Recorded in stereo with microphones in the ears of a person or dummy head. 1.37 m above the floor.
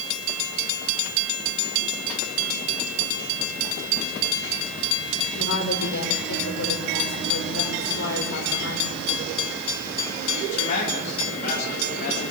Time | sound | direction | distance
5.3 | a woman speaking | 75° left (ahead or behind) | 4 m
10.5 | a man speaking | 55° left (ahead or behind) | 4 m